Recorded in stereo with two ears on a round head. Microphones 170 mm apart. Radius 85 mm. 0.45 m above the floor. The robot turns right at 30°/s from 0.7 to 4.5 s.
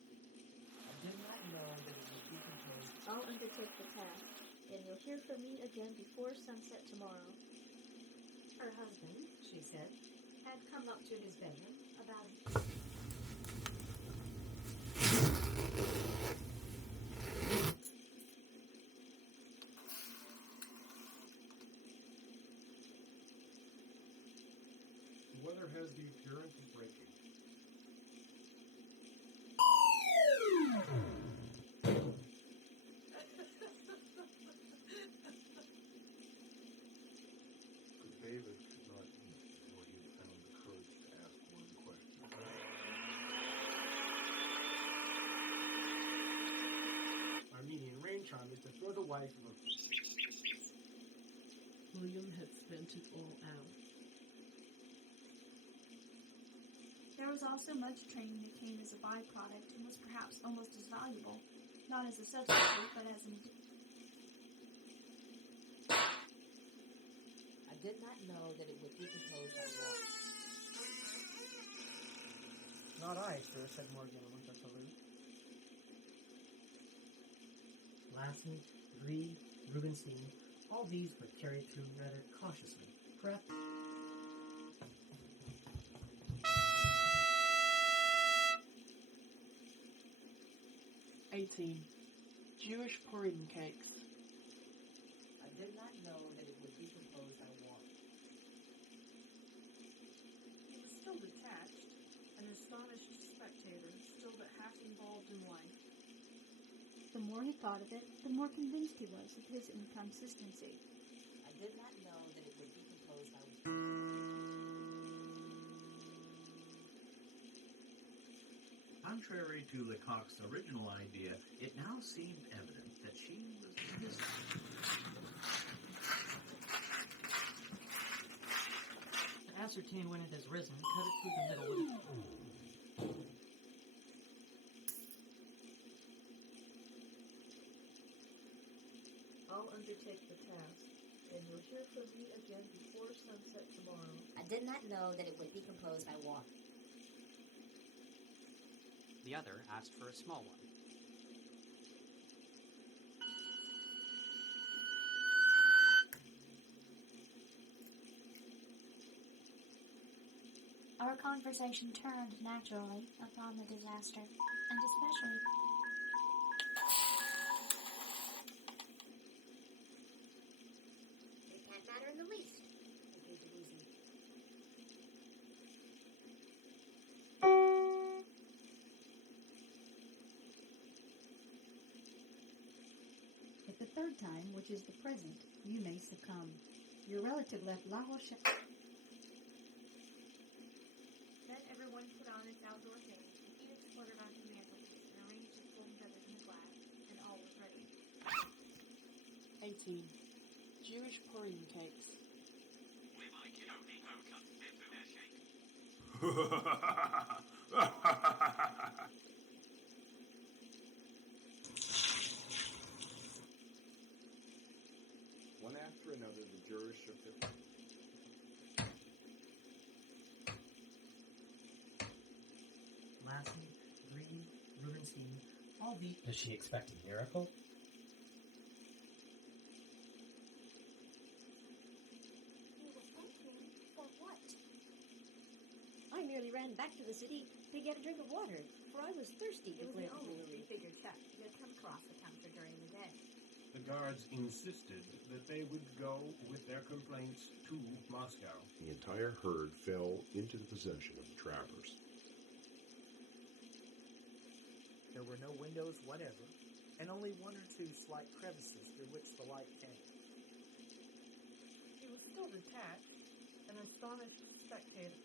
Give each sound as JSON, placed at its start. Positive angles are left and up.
{"t": 0.8, "sound": "a woman speaking", "azimuth_deg": 40, "distance_m": 2.5}
{"t": 3.1, "sound": "a woman speaking", "azimuth_deg": 135, "distance_m": 0.9}
{"t": 8.6, "sound": "a woman speaking", "side_deg": 55, "distance_m": 2.0}
{"t": 12.5, "sound": "a zipper", "side_deg": 0, "distance_m": 1.0}
{"t": 17.8, "sound": "keys jangling", "side_deg": 55, "distance_m": 2.0}
{"t": 19.6, "sound": "a camera shutter", "side_deg": 90, "distance_m": 1.5}
{"t": 25.3, "sound": "a man speaking", "side_deg": 60, "distance_m": 1.8}
{"t": 29.6, "sound": "crushing", "side_deg": 55, "distance_m": 0.5}
{"t": 33.1, "sound": "a giggle", "side_deg": 60, "distance_m": 1.5}
{"t": 38.0, "sound": "a man speaking", "side_deg": 25, "distance_m": 2.0}
{"t": 42.2, "sound": "a blender", "side_deg": -10, "distance_m": 1.0}
{"t": 47.5, "sound": "a man speaking", "side_deg": -20, "distance_m": 1.5}
{"t": 49.6, "sound": "a bird", "side_deg": 25, "distance_m": 3.0}
{"t": 51.9, "sound": "a woman speaking", "side_deg": 60, "distance_m": 2.5}
{"t": 57.2, "sound": "a woman speaking", "side_deg": 50, "distance_m": 2.5}
{"t": 62.5, "sound": "a gunshot", "side_deg": 25, "distance_m": 2.0}
{"t": 67.7, "sound": "a woman speaking", "side_deg": 25, "distance_m": 1.4}
{"t": 69.0, "sound": "a squeak", "side_deg": 65, "distance_m": 2.5}
{"t": 73.0, "sound": "a man speaking", "side_deg": 5, "distance_m": 1.9}
{"t": 78.1, "sound": "a man speaking", "side_deg": 65, "distance_m": 2.0}
{"t": 83.5, "sound": "a guitar", "side_deg": 45, "distance_m": 3.5}
{"t": 84.8, "sound": "running footsteps", "side_deg": 25, "distance_m": 2.0}
{"t": 86.4, "sound": "a trumpet", "side_deg": 0, "distance_m": 1.1}
{"t": 91.3, "sound": "a woman speaking", "side_deg": 5, "distance_m": 1.1}
{"t": 95.4, "sound": "a woman speaking", "side_deg": 45, "distance_m": 3.5}
{"t": 100.7, "sound": "a woman speaking", "side_deg": 25, "distance_m": 2.5}
{"t": 107.1, "sound": "a woman speaking", "side_deg": -15, "distance_m": 0.8}
{"t": 111.4, "sound": "a woman speaking", "side_deg": 30, "distance_m": 3.5}
{"t": 113.7, "sound": "a guitar", "side_deg": 45, "distance_m": 3.5}
{"t": 119.0, "sound": "a man speaking", "side_deg": 50, "distance_m": 2.5}
{"t": 123.8, "sound": "footsteps", "side_deg": 40, "distance_m": 0.7}
{"t": 129.5, "sound": "a man speaking", "side_deg": 25, "distance_m": 3.0}
{"t": 130.8, "sound": "crushing", "side_deg": 25, "distance_m": 0.5}
{"t": 134.9, "sound": "a dropped coin", "side_deg": -15, "distance_m": 0.5}
{"t": 139.5, "sound": "a woman speaking", "side_deg": 30, "distance_m": 1.9}
{"t": 144.4, "sound": "a woman speaking", "side_deg": -45, "distance_m": 1.3}
{"t": 149.2, "sound": "a man speaking", "side_deg": 0, "distance_m": 0.8}
{"t": 153.2, "sound": "a flute", "side_deg": -5, "distance_m": 1.4}
{"t": 156.1, "sound": "a crack", "side_deg": 15, "distance_m": 0.6}
{"t": 161.0, "sound": "a woman speaking", "side_deg": 35, "distance_m": 3.0}
{"t": 164.4, "sound": "an alarm", "side_deg": 55, "distance_m": 1.5}
{"t": 166.6, "sound": "a camera shutter", "side_deg": 25, "distance_m": 0.8}
{"t": 171.5, "sound": "a woman speaking", "side_deg": -40, "distance_m": 1.5}
{"t": 177.4, "sound": "a piano", "side_deg": 5, "distance_m": 1.8}
{"t": 183.7, "sound": "a woman speaking", "side_deg": 35, "distance_m": 2.5}
{"t": 188.4, "sound": "a clap", "side_deg": 45, "distance_m": 3.5}
{"t": 191.5, "sound": "a woman speaking", "side_deg": 45, "distance_m": 2.5}
{"t": 198.2, "sound": "a zipper", "side_deg": -70, "distance_m": 0.6}
{"t": 199.6, "sound": "a woman speaking", "side_deg": 25, "distance_m": 0.7}
{"t": 203.1, "sound": "whispering", "side_deg": 5, "distance_m": 0.8}
{"t": 206.0, "sound": "laughter", "side_deg": 0, "distance_m": 0.8}
{"t": 211.6, "sound": "a splash", "side_deg": 35, "distance_m": 0.8}
{"t": 215.6, "sound": "a man speaking", "side_deg": -20, "distance_m": 1.0}
{"t": 217.4, "sound": "an alarm clock", "side_deg": 50, "distance_m": 0.7}
{"t": 223.2, "sound": "a man speaking", "side_deg": 50, "distance_m": 3.5}
{"t": 226.2, "sound": "a man speaking", "side_deg": 25, "distance_m": 2.0}
{"t": 232.8, "sound": "a woman speaking", "side_deg": 20, "distance_m": 2.5}
{"t": 236.1, "sound": "a woman speaking", "side_deg": -35, "distance_m": 0.8}
{"t": 239.8, "sound": "a woman speaking", "side_deg": 10, "distance_m": 1.4}
{"t": 243.7, "sound": "a man speaking", "side_deg": 35, "distance_m": 2.5}
{"t": 248.8, "sound": "a man speaking", "side_deg": -35, "distance_m": 0.9}
{"t": 255.1, "sound": "a man speaking", "side_deg": 15, "distance_m": 0.9}
{"t": 262.0, "sound": "a woman speaking", "side_deg": 10, "distance_m": 1.8}